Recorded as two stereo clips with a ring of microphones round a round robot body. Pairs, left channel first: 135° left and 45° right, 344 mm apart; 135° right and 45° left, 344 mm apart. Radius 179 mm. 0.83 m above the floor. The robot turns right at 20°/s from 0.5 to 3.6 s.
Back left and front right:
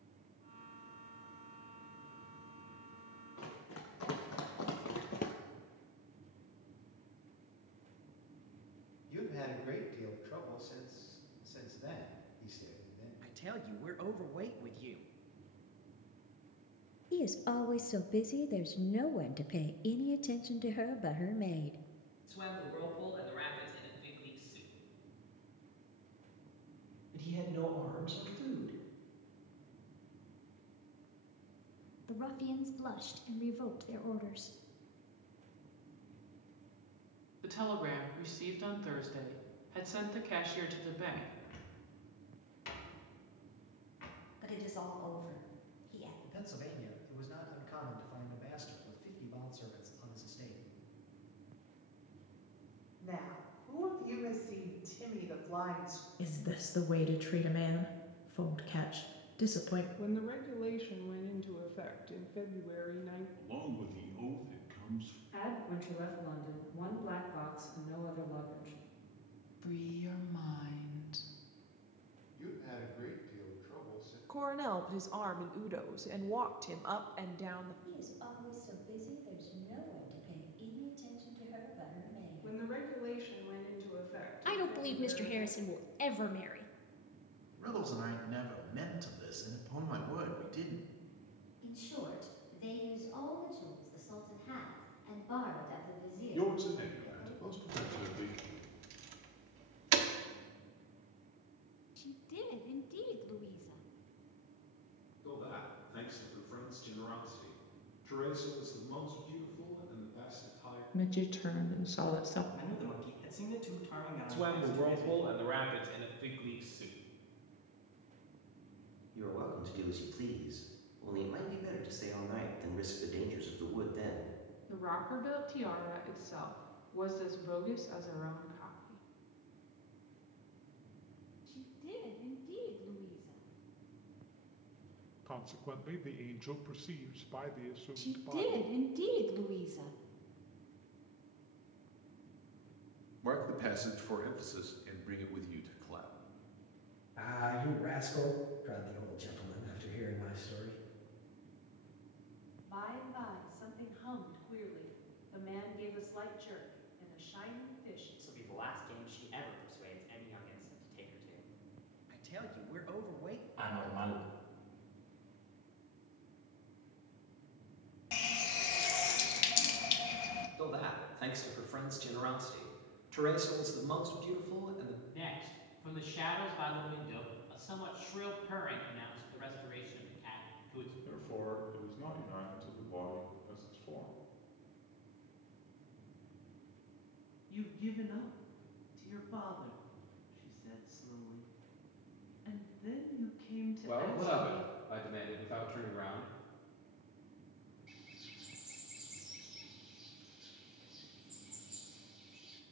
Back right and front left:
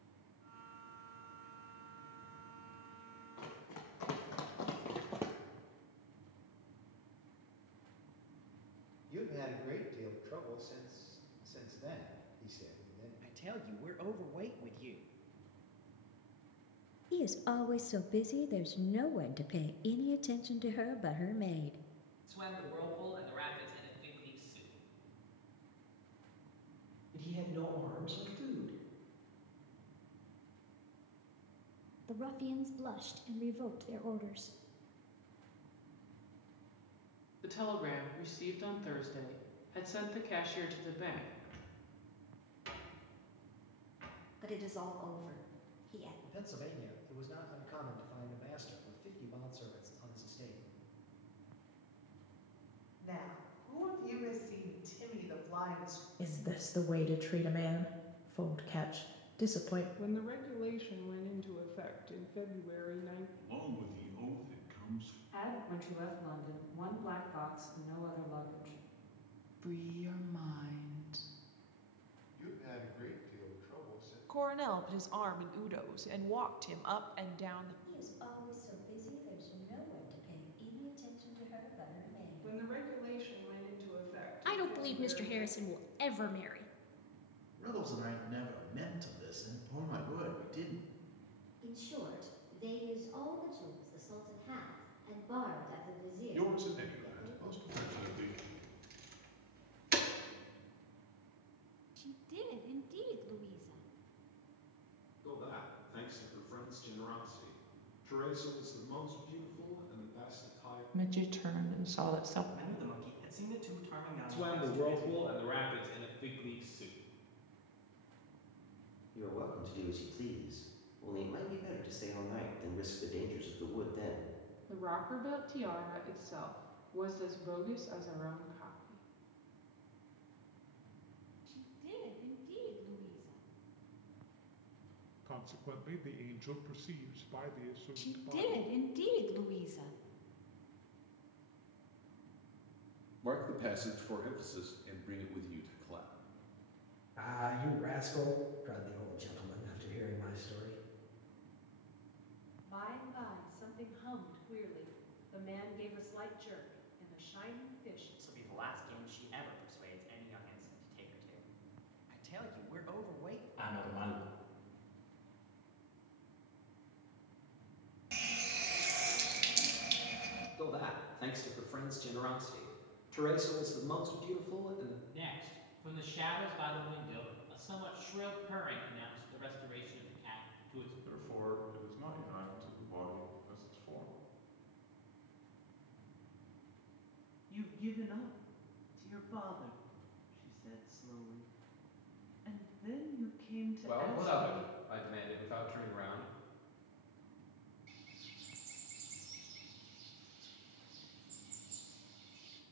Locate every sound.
3.4 s running footsteps: 175° right, 3 m; by 5.3 s 85° left, 0.8 m
9.1 s a man speaking: 125° left, 4 m
13.2 s a man speaking: 10° right, 0.9 m
17.1 s a woman speaking: 175° right, 0.6 m
22.3 s a man speaking: 75° left, 5 m
27.1 s a woman speaking: 20° right, 3.5 m
32.1 s a woman speaking: 110° left, 1.1 m
37.4 s a woman speaking: 75° right, 2 m
41.4 s a cupboard door: 100° left, 1.9 m
44.4 s a woman speaking: 135° left, 1.5 m
46.2 s a man speaking: 155° left, 4 m
53.0 s a woman speaking: 140° right, 4.5 m
56.2 s a woman speaking: 150° left, 0.8 m
60.0 s a woman speaking: straight behind, 0.8 m
63.4 s a man speaking: 20° left, 1.8 m
65.3 s a woman speaking: 165° right, 3 m
69.6 s a woman speaking: 130° left, 1.4 m
72.3 s a man speaking: 150° right, 4.5 m
74.3 s a woman speaking: 35° left, 0.8 m
77.8 s a woman speaking: 115° right, 4 m
82.4 s a woman speaking: 85° left, 3.5 m
84.5 s a woman speaking: 175° right, 0.7 m
87.6 s a man speaking: 15° right, 2.5 m
91.6 s a woman speaking: 120° left, 3.5 m
96.3 s a man speaking: 60° left, 2.5 m
97.7 s keys jangling: 20° right, 1.2 m
102.0 s a woman speaking: 95° left, 0.7 m
105.2 s a man speaking: straight behind, 2.5 m
110.9 s a woman speaking: 75° left, 1.1 m
112.5 s a man speaking: 95° left, 5 m
114.3 s a man speaking: 65° right, 1.5 m
119.2 s a man speaking: 65° right, 1.9 m
124.7 s a woman speaking: 120° left, 1.9 m
131.5 s a woman speaking: 55° left, 1.0 m
135.3 s a man speaking: 40° left, 0.8 m
138.0 s a woman speaking: 125° right, 1.1 m
143.2 s a man speaking: 30° right, 1.7 m
147.2 s a man speaking: 140° left, 5 m
152.7 s a woman speaking: 160° left, 5.5 m
158.2 s a man speaking: 65° left, 2.5 m
162.1 s a man speaking: 15° left, 1.4 m
163.6 s a man speaking: 70° right, 2 m
168.1 s a running tap: 110° left, 0.9 m
170.6 s a man speaking: 60° right, 2 m
175.0 s a man speaking: 115° left, 5 m
181.1 s a man speaking: 70° left, 3.5 m
187.5 s a woman speaking: 140° left, 1.6 m
193.9 s a man speaking: 155° right, 1.6 m
197.9 s a bird: 45° left, 1.4 m